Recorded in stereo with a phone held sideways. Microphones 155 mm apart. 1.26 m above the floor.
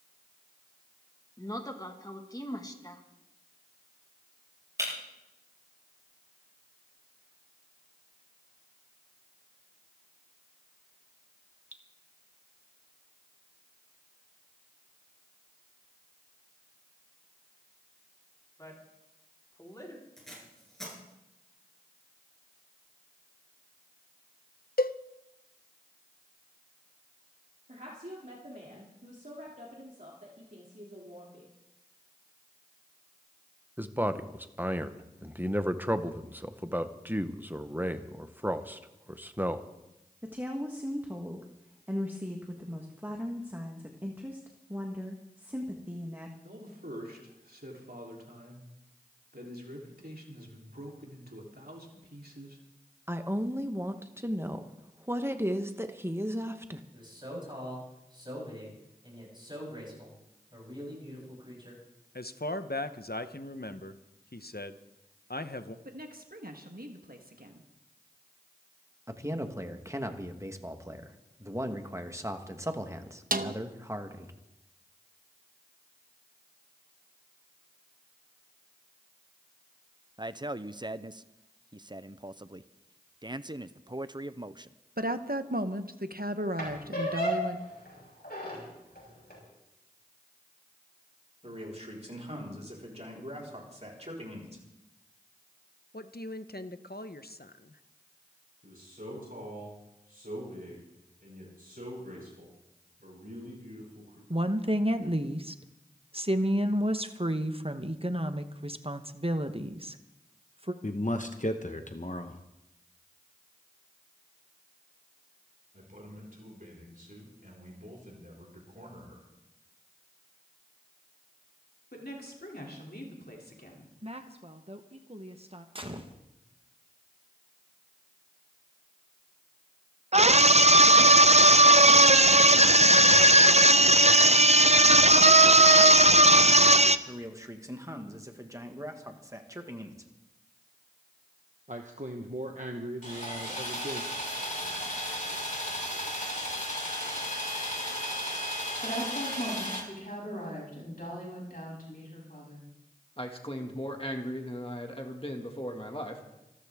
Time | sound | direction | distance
1.4 | a woman speaking | 25° left (ahead or behind) | 1.6 m
4.8 | breaking glass | 20° right (ahead or behind) | 8.5 m
11.7 | dripping | 50° right (ahead or behind) | 1.1 m
18.6 | a man speaking | 25° left (ahead or behind) | 4 m
20.2 | tape being pulled | 5° left (ahead or behind) | 7.5 m
24.8 | a cowbell | 70° left (ahead or behind) | 0.5 m
27.7 | a woman speaking | 55° right (ahead or behind) | 2.5 m
33.8 | a man speaking | 10° right (ahead or behind) | 0.9 m
40.2 | a woman speaking | 10° right (ahead or behind) | 1.3 m
46.4 | a man speaking | 75° right (ahead or behind) | 3.5 m
53.1 | a woman speaking | 15° right (ahead or behind) | 0.9 m
56.9 | a man speaking | 30° right (ahead or behind) | 8.5 m
62.1 | a man speaking | 85° left | 0.8 m
65.8 | a woman speaking | 70° right (ahead or behind) | 1.3 m
69.1 | a man speaking | 20° right (ahead or behind) | 1.2 m
73.3 | a snare drum | 65° right (ahead or behind) | 0.8 m
80.2 | a man speaking | 30° right (ahead or behind) | 0.5 m
85.0 | a woman speaking | 70° right (ahead or behind) | 1.0 m
86.6 | a squeak | 85° left | 6 m
91.4 | a man speaking | 45° right (ahead or behind) | 4 m
95.9 | a woman speaking | 85° left | 0.8 m
98.6 | a man speaking | 65° right (ahead or behind) | 8 m
104.3 | a woman speaking | 35° right (ahead or behind) | 0.9 m
110.8 | a man speaking | 55° left (ahead or behind) | 0.8 m
115.7 | a man speaking | 60° right (ahead or behind) | 4.5 m
121.9 | a woman speaking | 80° left | 3 m
124.0 | a woman speaking | 40° right (ahead or behind) | 1.0 m
125.8 | a gunshot | 35° right (ahead or behind) | 1.2 m
130.1 | a scream | 45° right (ahead or behind) | 0.8 m
137.1 | a man speaking | 20° right (ahead or behind) | 1.6 m
141.7 | a man speaking | 50° right (ahead or behind) | 1.1 m
143.0 | sawing | 55° left (ahead or behind) | 3 m
148.8 | a woman speaking | 65° left (ahead or behind) | 8 m
153.2 | a man speaking | 35° left (ahead or behind) | 2.0 m